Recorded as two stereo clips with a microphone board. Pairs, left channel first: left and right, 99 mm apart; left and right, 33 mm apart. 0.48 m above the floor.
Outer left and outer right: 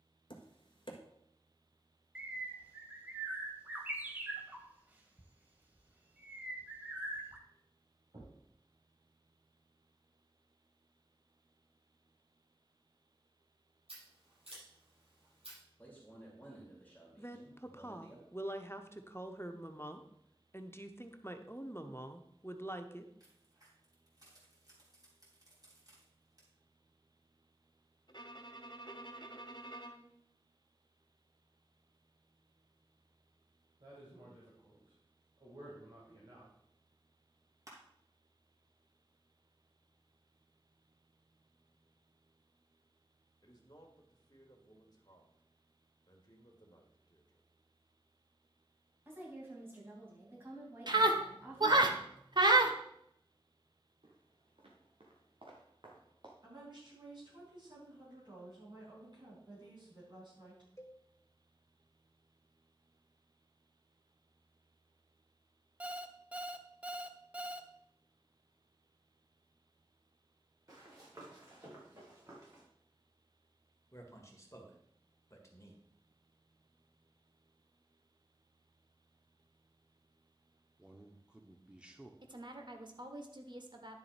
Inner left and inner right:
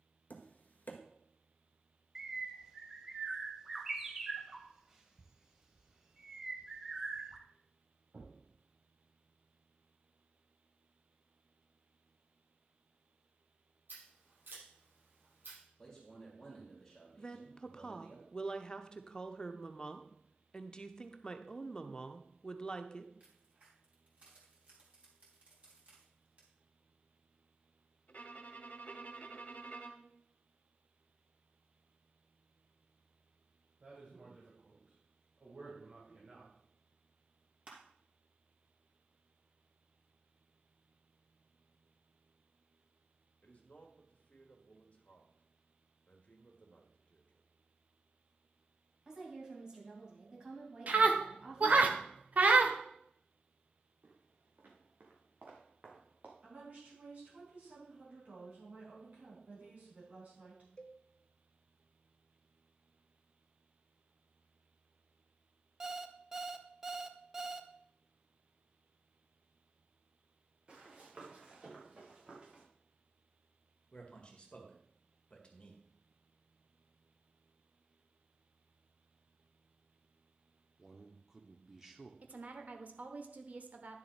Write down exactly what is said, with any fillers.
Place one at one end of the shop. Then, Papa, will I have to call her Maman? And do you think my own Maman would like it? That is more difficult. A word will not be enough. It is not but the fear of woman's heart. I dream of the night, Deirdre. As I hear from Mister Doubleday, the common white ah! often... Ah! I managed to raise twenty-seven hundred dollars on my own account by the use of it last night. Whereupon she spoke, but to me. One couldn't be sure. It's a matter I was always dubious about.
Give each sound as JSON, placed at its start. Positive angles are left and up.
{"t": 0.3, "sound": "tapping", "side_deg": 55, "distance_m": 1.4}
{"t": 2.1, "sound": "a bird", "side_deg": -20, "distance_m": 1.4}
{"t": 8.1, "sound": "a thud", "side_deg": -70, "distance_m": 5.5}
{"t": 13.9, "sound": "scissors", "side_deg": -80, "distance_m": 6.0}
{"t": 15.8, "sound": "a man speaking", "side_deg": 15, "distance_m": 3.0}
{"t": 17.2, "sound": "a woman speaking", "side_deg": 25, "distance_m": 0.7}
{"t": 23.2, "sound": "a crack", "side_deg": -40, "distance_m": 3.5}
{"t": 28.1, "sound": "a violin", "side_deg": 50, "distance_m": 1.3}
{"t": 33.8, "sound": "a woman speaking", "side_deg": -60, "distance_m": 3.0}
{"t": 37.7, "sound": "crushing", "side_deg": -35, "distance_m": 3.0}
{"t": 43.4, "sound": "a man speaking", "side_deg": 45, "distance_m": 1.7}
{"t": 49.0, "sound": "a woman speaking", "side_deg": -20, "distance_m": 3.5}
{"t": 50.9, "sound": "a scream", "side_deg": -50, "distance_m": 1.3}
{"t": 54.0, "sound": "footsteps", "side_deg": -80, "distance_m": 3.0}
{"t": 56.4, "sound": "a woman speaking", "side_deg": -50, "distance_m": 4.5}
{"t": 60.8, "sound": "a cowbell", "side_deg": 25, "distance_m": 1.0}
{"t": 65.8, "sound": "an alarm clock", "side_deg": -15, "distance_m": 0.7}
{"t": 70.7, "sound": "running footsteps", "side_deg": -40, "distance_m": 4.5}
{"t": 73.9, "sound": "a man speaking", "side_deg": 30, "distance_m": 2.0}
{"t": 80.8, "sound": "a man speaking", "side_deg": -10, "distance_m": 0.9}
{"t": 82.2, "sound": "a woman speaking", "side_deg": -50, "distance_m": 1.2}